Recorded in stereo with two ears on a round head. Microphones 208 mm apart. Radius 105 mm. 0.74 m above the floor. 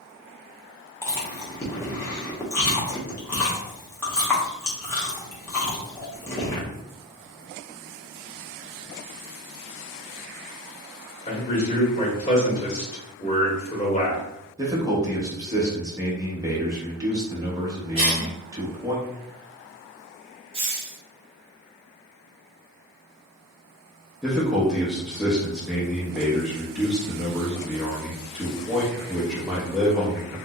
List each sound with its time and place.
1.0 s chewing: 10° left (ahead or behind), 0.9 m
11.3 s a man speaking: 25° left (ahead or behind), 1.4 m
14.6 s a man speaking: 15° right (ahead or behind), 0.9 m
17.9 s a cough: 35° right (ahead or behind), 1.9 m
20.5 s a hiss: 25° right (ahead or behind), 0.9 m
24.2 s a man speaking: centre (ahead or behind), 0.8 m